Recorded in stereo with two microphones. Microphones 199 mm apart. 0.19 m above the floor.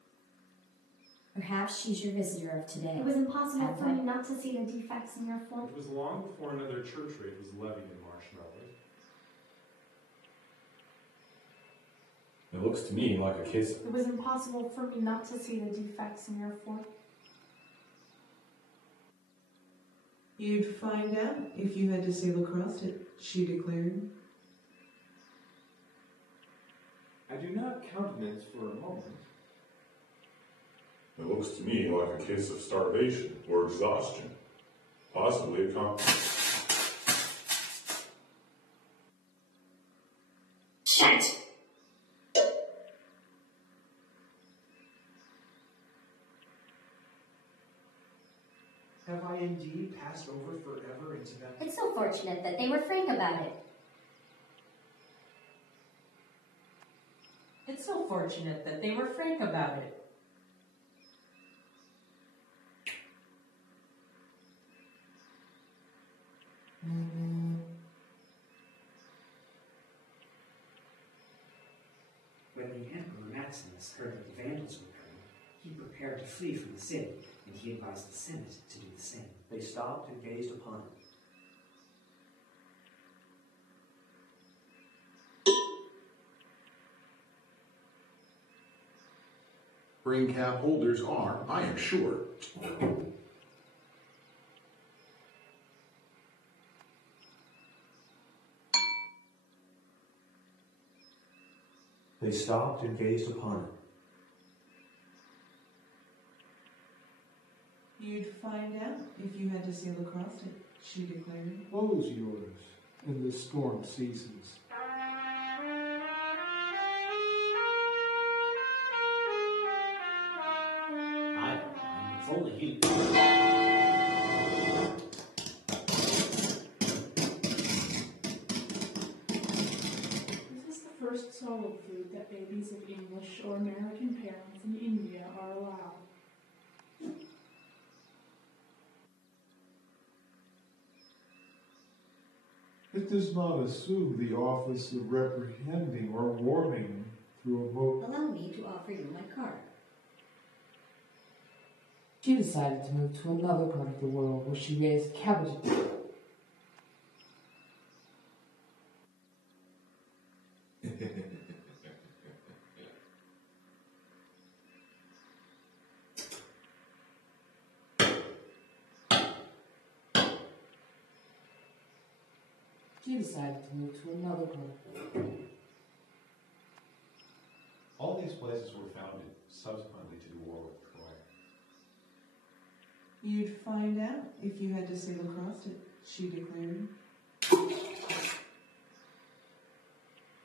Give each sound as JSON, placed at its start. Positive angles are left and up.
{"t": 1.4, "sound": "a woman speaking", "side_deg": 35, "distance_m": 1.1}
{"t": 3.0, "sound": "a woman speaking", "side_deg": -20, "distance_m": 2.0}
{"t": 5.6, "sound": "a man speaking", "side_deg": 5, "distance_m": 1.4}
{"t": 12.5, "sound": "a man speaking", "side_deg": -40, "distance_m": 2.0}
{"t": 13.8, "sound": "a woman speaking", "side_deg": 15, "distance_m": 1.0}
{"t": 20.4, "sound": "a woman speaking", "side_deg": 5, "distance_m": 1.6}
{"t": 27.3, "sound": "a man speaking", "side_deg": -35, "distance_m": 1.9}
{"t": 31.2, "sound": "a man speaking", "side_deg": -45, "distance_m": 2.5}
{"t": 36.0, "sound": "crumpling", "side_deg": -10, "distance_m": 1.1}
{"t": 40.9, "sound": "a shout", "side_deg": -20, "distance_m": 1.3}
{"t": 42.4, "sound": "a cowbell", "side_deg": 30, "distance_m": 1.7}
{"t": 49.1, "sound": "a man speaking", "side_deg": -20, "distance_m": 2.0}
{"t": 51.6, "sound": "a woman speaking", "side_deg": 15, "distance_m": 1.1}
{"t": 57.7, "sound": "a woman speaking", "side_deg": -15, "distance_m": 1.2}
{"t": 62.9, "sound": "a finger snap", "side_deg": -35, "distance_m": 2.0}
{"t": 66.8, "sound": "a phone buzzing", "side_deg": 30, "distance_m": 1.1}
{"t": 72.5, "sound": "a man speaking", "side_deg": -45, "distance_m": 2.5}
{"t": 79.5, "sound": "a man speaking", "side_deg": 5, "distance_m": 1.4}
{"t": 85.5, "sound": "a cowbell", "side_deg": -30, "distance_m": 0.9}
{"t": 90.0, "sound": "a man speaking", "side_deg": 0, "distance_m": 1.7}
{"t": 92.5, "sound": "a squeak", "side_deg": -45, "distance_m": 1.3}
{"t": 98.7, "sound": "a bell", "side_deg": -20, "distance_m": 0.5}
{"t": 102.2, "sound": "a man speaking", "side_deg": 20, "distance_m": 1.1}
{"t": 108.0, "sound": "a woman speaking", "side_deg": -30, "distance_m": 1.5}
{"t": 111.7, "sound": "a man speaking", "side_deg": 10, "distance_m": 1.0}
{"t": 114.7, "sound": "a trumpet", "side_deg": -55, "distance_m": 1.2}
{"t": 121.3, "sound": "a man speaking", "side_deg": -5, "distance_m": 1.9}
{"t": 122.8, "sound": "a bell", "side_deg": 35, "distance_m": 0.7}
{"t": 125.0, "sound": "tape being pulled", "side_deg": -45, "distance_m": 0.7}
{"t": 130.5, "sound": "a woman speaking", "side_deg": -40, "distance_m": 2.0}
{"t": 137.0, "sound": "a whoosh", "side_deg": 40, "distance_m": 1.4}
{"t": 142.9, "sound": "a man speaking", "side_deg": -15, "distance_m": 1.3}
{"t": 148.0, "sound": "a woman speaking", "side_deg": -45, "distance_m": 2.0}
{"t": 152.2, "sound": "a woman speaking", "side_deg": 25, "distance_m": 1.3}
{"t": 155.6, "sound": "a whoosh", "side_deg": 45, "distance_m": 0.7}
{"t": 160.8, "sound": "laughter", "side_deg": -40, "distance_m": 2.0}
{"t": 166.2, "sound": "a finger snap", "side_deg": -40, "distance_m": 1.3}
{"t": 168.0, "sound": "hammering", "side_deg": -80, "distance_m": 2.0}
{"t": 173.0, "sound": "a woman speaking", "side_deg": 20, "distance_m": 1.0}
{"t": 174.8, "sound": "a squeak", "side_deg": -40, "distance_m": 2.0}
{"t": 178.0, "sound": "a man speaking", "side_deg": 25, "distance_m": 1.2}
{"t": 183.2, "sound": "a woman speaking", "side_deg": 20, "distance_m": 1.1}
{"t": 187.4, "sound": "a splash", "side_deg": -50, "distance_m": 1.0}